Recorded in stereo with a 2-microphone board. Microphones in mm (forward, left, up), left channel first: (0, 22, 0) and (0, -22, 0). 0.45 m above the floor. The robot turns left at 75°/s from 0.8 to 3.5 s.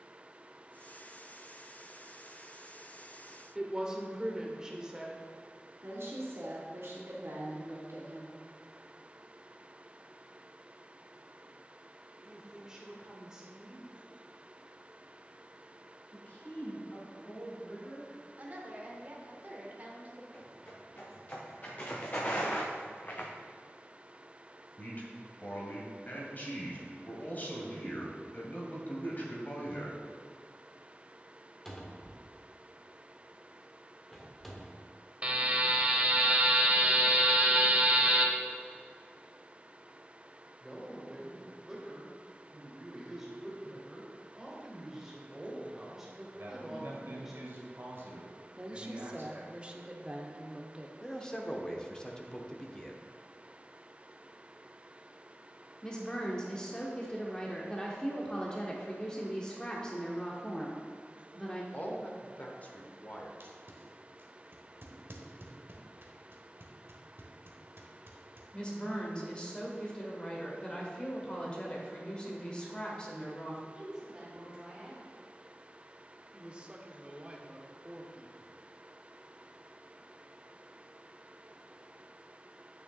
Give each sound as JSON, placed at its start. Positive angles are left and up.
{"t": 3.5, "sound": "a woman speaking", "side_deg": -15, "distance_m": 1.2}
{"t": 5.8, "sound": "a woman speaking", "side_deg": -70, "distance_m": 3.0}
{"t": 12.2, "sound": "a woman speaking", "side_deg": -15, "distance_m": 0.9}
{"t": 16.1, "sound": "a woman speaking", "side_deg": 35, "distance_m": 2.0}
{"t": 18.4, "sound": "a woman speaking", "side_deg": -40, "distance_m": 1.3}
{"t": 20.3, "sound": "footsteps", "side_deg": 35, "distance_m": 3.0}
{"t": 24.8, "sound": "a man speaking", "side_deg": 40, "distance_m": 2.0}
{"t": 31.6, "sound": "a cupboard door", "side_deg": 10, "distance_m": 1.0}
{"t": 35.2, "sound": "a buzzer", "side_deg": -30, "distance_m": 0.9}
{"t": 40.6, "sound": "a man speaking", "side_deg": -5, "distance_m": 2.0}
{"t": 46.3, "sound": "a man speaking", "side_deg": -60, "distance_m": 2.0}
{"t": 48.6, "sound": "a woman speaking", "side_deg": -25, "distance_m": 0.7}
{"t": 51.0, "sound": "a man speaking", "side_deg": 15, "distance_m": 0.8}
{"t": 55.8, "sound": "a woman speaking", "side_deg": 20, "distance_m": 0.9}
{"t": 61.7, "sound": "a man speaking", "side_deg": 35, "distance_m": 1.2}
{"t": 63.4, "sound": "tape being pulled", "side_deg": -60, "distance_m": 1.1}
{"t": 68.5, "sound": "a woman speaking", "side_deg": 25, "distance_m": 1.8}
{"t": 73.7, "sound": "a woman speaking", "side_deg": -20, "distance_m": 3.0}
{"t": 76.3, "sound": "a man speaking", "side_deg": -25, "distance_m": 0.8}